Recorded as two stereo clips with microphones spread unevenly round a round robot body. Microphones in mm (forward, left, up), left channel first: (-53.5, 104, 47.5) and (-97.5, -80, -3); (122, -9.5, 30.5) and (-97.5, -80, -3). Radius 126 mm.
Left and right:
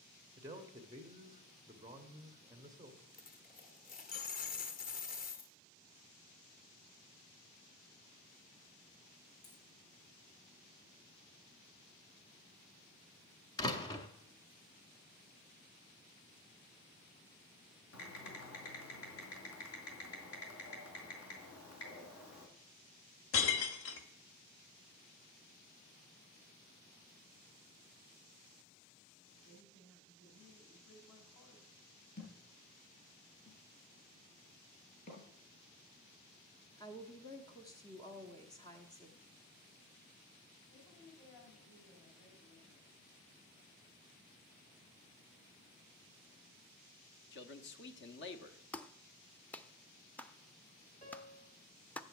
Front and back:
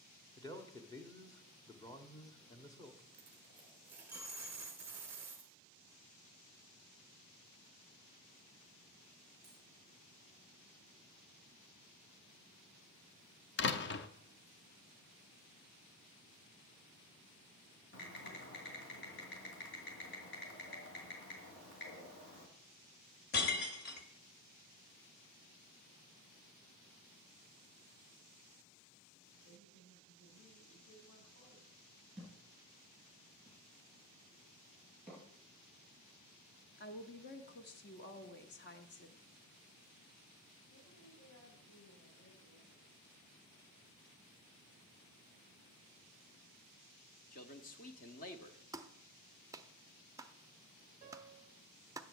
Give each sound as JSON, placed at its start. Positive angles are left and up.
{"t": 0.4, "sound": "a man speaking", "azimuth_deg": -60, "distance_m": 1.2}
{"t": 3.1, "sound": "a dropped coin", "azimuth_deg": 110, "distance_m": 1.1}
{"t": 9.4, "sound": "a dropped coin", "azimuth_deg": 110, "distance_m": 3.0}
{"t": 13.6, "sound": "a door slam", "azimuth_deg": -5, "distance_m": 0.8}
{"t": 17.9, "sound": "typing on a keyboard", "azimuth_deg": 70, "distance_m": 2.5}
{"t": 23.3, "sound": "breaking glass", "azimuth_deg": 70, "distance_m": 1.0}
{"t": 29.3, "sound": "a man speaking", "azimuth_deg": 80, "distance_m": 3.5}
{"t": 32.2, "sound": "a thud", "azimuth_deg": 110, "distance_m": 5.0}
{"t": 36.8, "sound": "a woman speaking", "azimuth_deg": -5, "distance_m": 1.2}
{"t": 40.7, "sound": "a woman speaking", "azimuth_deg": 80, "distance_m": 4.0}
{"t": 47.3, "sound": "a man speaking", "azimuth_deg": 70, "distance_m": 1.0}
{"t": 48.7, "sound": "a clap", "azimuth_deg": -175, "distance_m": 0.5}
{"t": 51.0, "sound": "a piano", "azimuth_deg": 120, "distance_m": 2.5}